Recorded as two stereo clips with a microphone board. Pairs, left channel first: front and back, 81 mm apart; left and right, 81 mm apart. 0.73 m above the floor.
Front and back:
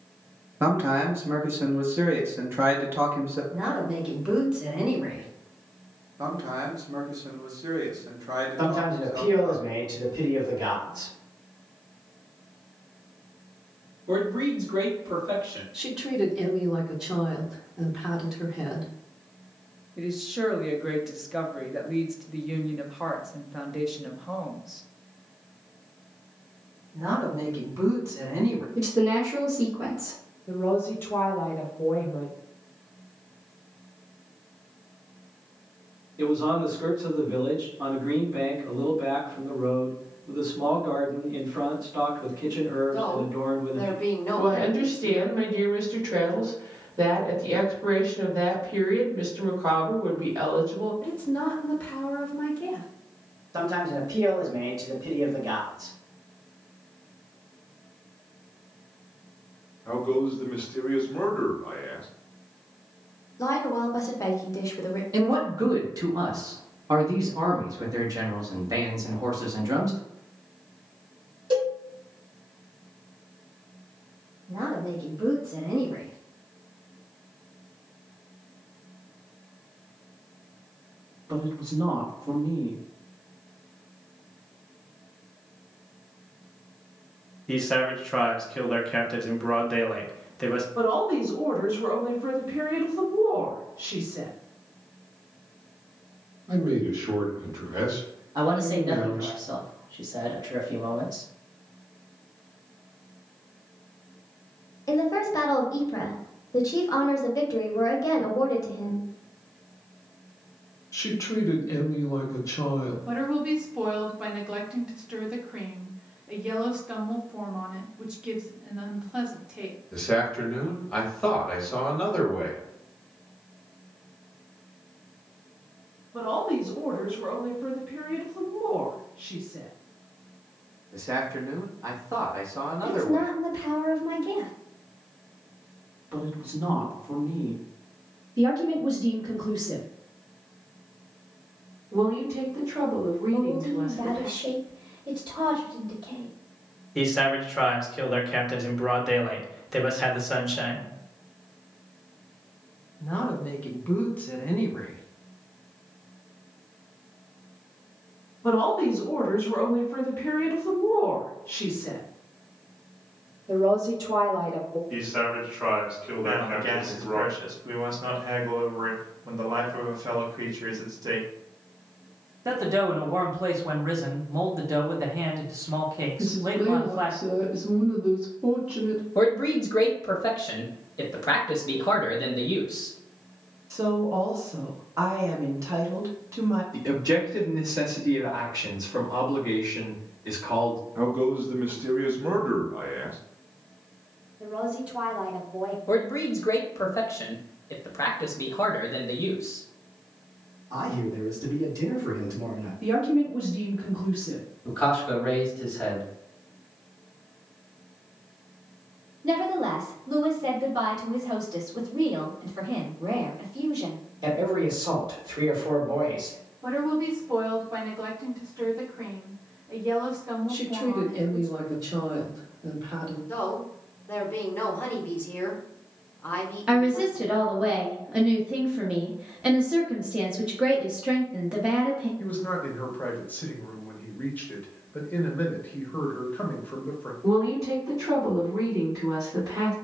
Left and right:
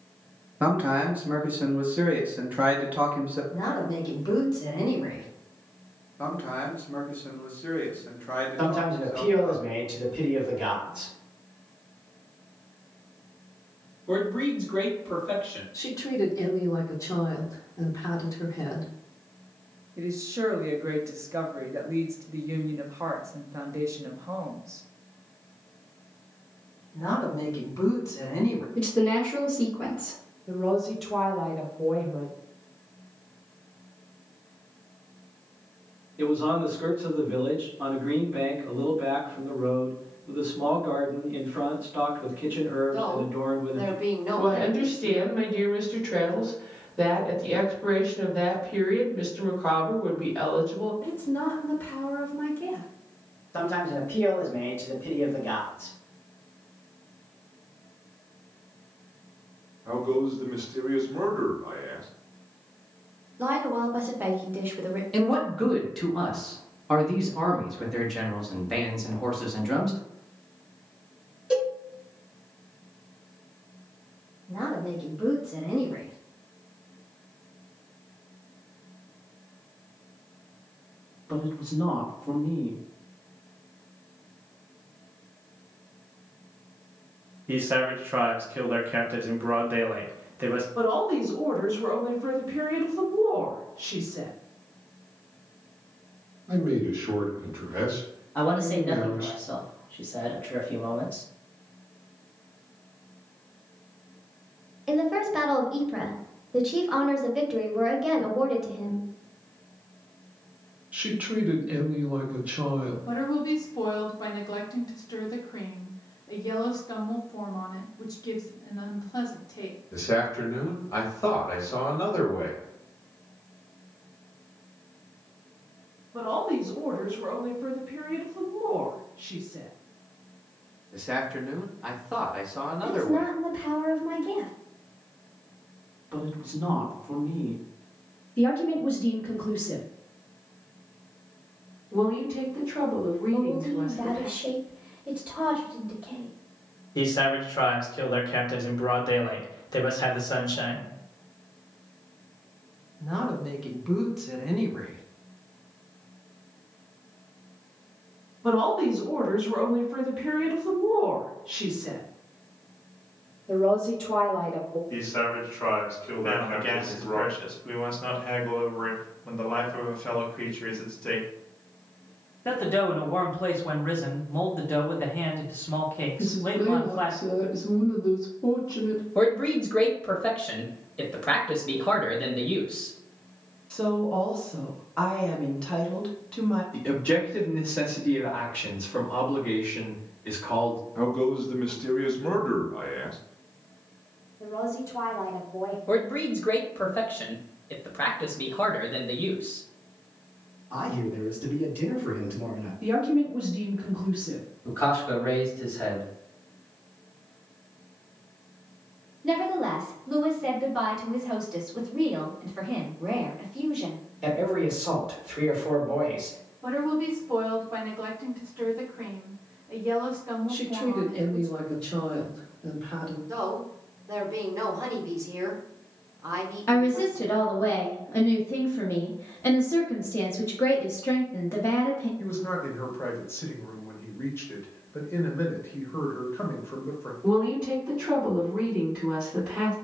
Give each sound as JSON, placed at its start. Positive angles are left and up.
{"t": 0.6, "sound": "a man speaking", "azimuth_deg": -145, "distance_m": 0.7}
{"t": 3.5, "sound": "a woman speaking", "azimuth_deg": 105, "distance_m": 0.8}
{"t": 6.2, "sound": "a man speaking", "azimuth_deg": 155, "distance_m": 0.9}
{"t": 8.6, "sound": "a man speaking", "azimuth_deg": -175, "distance_m": 2.0}
{"t": 14.1, "sound": "a man speaking", "azimuth_deg": 175, "distance_m": 1.9}
{"t": 15.7, "sound": "a woman speaking", "azimuth_deg": 100, "distance_m": 0.8}
{"t": 20.0, "sound": "a woman speaking", "azimuth_deg": -95, "distance_m": 0.5}
{"t": 26.9, "sound": "a woman speaking", "azimuth_deg": 135, "distance_m": 1.1}
{"t": 28.8, "sound": "a woman speaking", "azimuth_deg": 160, "distance_m": 1.4}
{"t": 30.5, "sound": "a woman speaking", "azimuth_deg": 0, "distance_m": 0.7}
{"t": 36.2, "sound": "a man speaking", "azimuth_deg": -155, "distance_m": 1.6}
{"t": 42.9, "sound": "a woman speaking", "azimuth_deg": -40, "distance_m": 1.1}
{"t": 44.4, "sound": "a woman speaking", "azimuth_deg": 175, "distance_m": 1.4}
{"t": 51.0, "sound": "a woman speaking", "azimuth_deg": 55, "distance_m": 0.7}
{"t": 53.5, "sound": "a man speaking", "azimuth_deg": 145, "distance_m": 1.0}
{"t": 59.9, "sound": "a man speaking", "azimuth_deg": -70, "distance_m": 0.8}
{"t": 63.4, "sound": "a woman speaking", "azimuth_deg": -35, "distance_m": 0.6}
{"t": 65.1, "sound": "a man speaking", "azimuth_deg": 175, "distance_m": 0.8}
{"t": 71.5, "sound": "a cowbell", "azimuth_deg": -170, "distance_m": 1.5}
{"t": 74.5, "sound": "a woman speaking", "azimuth_deg": -175, "distance_m": 0.7}
{"t": 81.3, "sound": "a man speaking", "azimuth_deg": 170, "distance_m": 1.5}
{"t": 87.5, "sound": "a man speaking", "azimuth_deg": -75, "distance_m": 0.5}
{"t": 90.8, "sound": "a woman speaking", "azimuth_deg": -135, "distance_m": 1.5}
{"t": 96.5, "sound": "a man speaking", "azimuth_deg": -145, "distance_m": 1.2}
{"t": 98.3, "sound": "a man speaking", "azimuth_deg": 160, "distance_m": 1.4}
{"t": 104.9, "sound": "a woman speaking", "azimuth_deg": -10, "distance_m": 0.7}
{"t": 110.9, "sound": "a woman speaking", "azimuth_deg": -25, "distance_m": 0.7}
{"t": 113.1, "sound": "a woman speaking", "azimuth_deg": 105, "distance_m": 0.7}
{"t": 119.9, "sound": "a man speaking", "azimuth_deg": 80, "distance_m": 0.9}
{"t": 126.1, "sound": "a woman speaking", "azimuth_deg": -130, "distance_m": 0.7}
{"t": 130.9, "sound": "a man speaking", "azimuth_deg": -165, "distance_m": 0.7}
{"t": 132.8, "sound": "a woman speaking", "azimuth_deg": -165, "distance_m": 1.9}
{"t": 136.1, "sound": "a man speaking", "azimuth_deg": -140, "distance_m": 1.3}
{"t": 138.4, "sound": "a woman speaking", "azimuth_deg": 160, "distance_m": 1.3}
{"t": 141.9, "sound": "a woman speaking", "azimuth_deg": 160, "distance_m": 1.3}
{"t": 143.3, "sound": "a woman speaking", "azimuth_deg": -165, "distance_m": 1.8}
{"t": 146.9, "sound": "a man speaking", "azimuth_deg": 95, "distance_m": 0.8}
{"t": 153.0, "sound": "a woman speaking", "azimuth_deg": -10, "distance_m": 0.6}
{"t": 158.4, "sound": "a woman speaking", "azimuth_deg": -20, "distance_m": 1.2}
{"t": 163.5, "sound": "a woman speaking", "azimuth_deg": 165, "distance_m": 1.3}
{"t": 164.9, "sound": "a man speaking", "azimuth_deg": 105, "distance_m": 1.2}
{"t": 166.2, "sound": "a man speaking", "azimuth_deg": 165, "distance_m": 0.9}
{"t": 172.4, "sound": "a man speaking", "azimuth_deg": 145, "distance_m": 0.8}
{"t": 176.2, "sound": "a woman speaking", "azimuth_deg": 110, "distance_m": 0.6}
{"t": 179.2, "sound": "a man speaking", "azimuth_deg": 15, "distance_m": 0.6}
{"t": 183.7, "sound": "a woman speaking", "azimuth_deg": 160, "distance_m": 0.8}
{"t": 186.7, "sound": "a man speaking", "azimuth_deg": 165, "distance_m": 1.5}
{"t": 190.9, "sound": "a man speaking", "azimuth_deg": 160, "distance_m": 0.5}
{"t": 194.4, "sound": "a woman speaking", "azimuth_deg": 115, "distance_m": 0.8}
{"t": 195.9, "sound": "a man speaking", "azimuth_deg": 35, "distance_m": 0.6}
{"t": 200.7, "sound": "a man speaking", "azimuth_deg": -150, "distance_m": 1.5}
{"t": 202.8, "sound": "a woman speaking", "azimuth_deg": -135, "distance_m": 0.8}
{"t": 204.7, "sound": "a man speaking", "azimuth_deg": 65, "distance_m": 1.2}
{"t": 209.2, "sound": "a woman speaking", "azimuth_deg": -175, "distance_m": 1.4}
{"t": 214.2, "sound": "a man speaking", "azimuth_deg": -170, "distance_m": 1.7}
{"t": 216.6, "sound": "a woman speaking", "azimuth_deg": -145, "distance_m": 1.6}
{"t": 220.5, "sound": "a woman speaking", "azimuth_deg": 165, "distance_m": 1.5}
{"t": 223.3, "sound": "a woman speaking", "azimuth_deg": -55, "distance_m": 0.7}
{"t": 226.7, "sound": "a woman speaking", "azimuth_deg": 115, "distance_m": 0.5}
{"t": 232.2, "sound": "a man speaking", "azimuth_deg": 55, "distance_m": 0.7}
{"t": 237.2, "sound": "a woman speaking", "azimuth_deg": -165, "distance_m": 1.5}